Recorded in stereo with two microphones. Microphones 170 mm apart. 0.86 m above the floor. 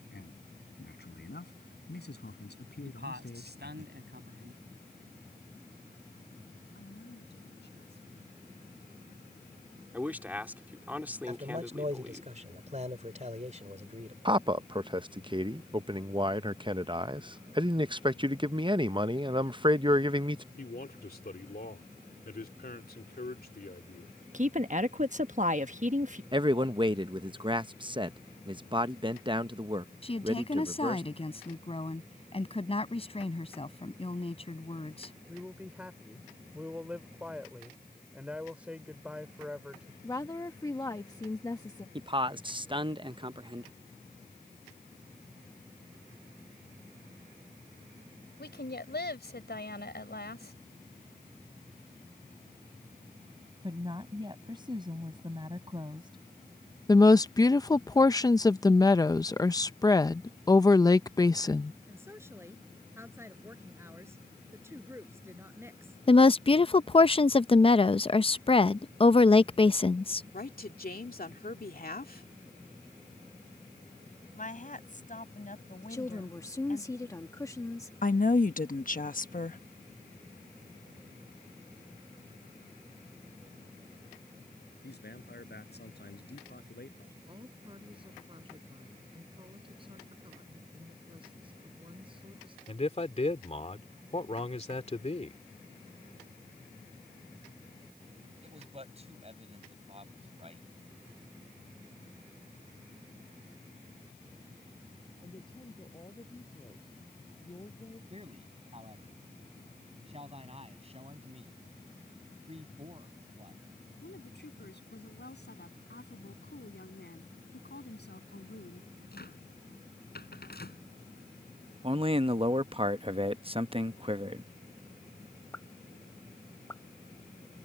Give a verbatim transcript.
And naturally enough, Missus Hoppins appeared on stage. Stunned and accompanied. I wish to ask if you honestly and candidly believe. After much noisy discussion, a plan of retaliation was agreed upon. Papa, protested Katie, opening wide her candid eyes. I didn't expect you to give me any money, and I'm afraid you are giving me... T he wanted to study law, and his parents encouraged the idea. Keep an adequate supply of heating fuel. Everyone waited with his grasp set and his body bent down to the work. She had taken a side against Luke Rowan and could not restrain herself from ill-natured words. We will be happy. We will live quietly. And I will say goodbye forever to... Rather a free life seems necessary. He paused, stunned and comprehending. We can yet live, said Diana at last. But not yet for Susan was the matter closed. The most beautiful portions of the meadows are spread over Lake Basin. And socially, outside of working hours, the two groups did not mix. The most beautiful portions of the meadows are spread over lake basins. Write to James on her behalf? My hat's stopping up the window. Children were soon seated on cushions. I know you didn't, Jasper. These vampire bats sometimes depopulate them. All parties are flattered by, and politics are forgotten in the presence of one so distinct. And if I did, Maud, what wrong is that to thee? But too evident that Bob was right. And attend to all the details. Yours very clearly, however, shall thine eyes show unto me. Three, four, what? One of the troopers was a well-set-up, affable, cool young man who called himself Maroon. Only in the lower part of it something quivered.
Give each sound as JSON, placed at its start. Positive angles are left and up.
{"t": 0.1, "sound": "a man speaking", "side_deg": 80}
{"t": 2.9, "sound": "a man speaking", "side_deg": -85}
{"t": 6.8, "sound": "a woman speaking", "side_deg": 85}
{"t": 9.9, "sound": "a man speaking", "side_deg": -10}
{"t": 11.3, "sound": "a man speaking", "side_deg": -45}
{"t": 14.2, "sound": "a man speaking", "side_deg": -30}
{"t": 20.6, "sound": "a man speaking", "side_deg": 60}
{"t": 24.3, "sound": "a woman speaking", "side_deg": -50}
{"t": 26.3, "sound": "a man speaking", "side_deg": -30}
{"t": 30.0, "sound": "a woman speaking", "side_deg": 35}
{"t": 35.3, "sound": "a man speaking", "side_deg": -5}
{"t": 40.0, "sound": "a woman speaking", "side_deg": 20}
{"t": 42.0, "sound": "a man speaking", "side_deg": -30}
{"t": 48.4, "sound": "a woman speaking", "side_deg": 80}
{"t": 53.6, "sound": "a woman speaking", "side_deg": -25}
{"t": 56.9, "sound": "a woman speaking", "side_deg": 20}
{"t": 61.9, "sound": "a woman speaking", "side_deg": -15}
{"t": 66.1, "sound": "a woman speaking", "side_deg": 35}
{"t": 70.3, "sound": "a woman speaking", "side_deg": 60}
{"t": 74.4, "sound": "a woman speaking", "side_deg": 50}
{"t": 75.8, "sound": "a woman speaking", "side_deg": 20}
{"t": 78.0, "sound": "a woman speaking", "side_deg": 55}
{"t": 84.8, "sound": "a man speaking", "side_deg": 75}
{"t": 87.3, "sound": "a woman speaking", "side_deg": -30}
{"t": 92.7, "sound": "a man speaking", "side_deg": 40}
{"t": 98.4, "sound": "a man speaking", "side_deg": -40}
{"t": 105.2, "sound": "a woman speaking", "side_deg": 30}
{"t": 108.1, "sound": "a man speaking", "side_deg": -35}
{"t": 114.0, "sound": "a woman speaking", "side_deg": 85}
{"t": 119.1, "sound": "a cupboard door", "side_deg": 70}
{"t": 121.8, "sound": "a man speaking", "side_deg": -35}
{"t": 125.5, "sound": "a pop", "side_deg": 15}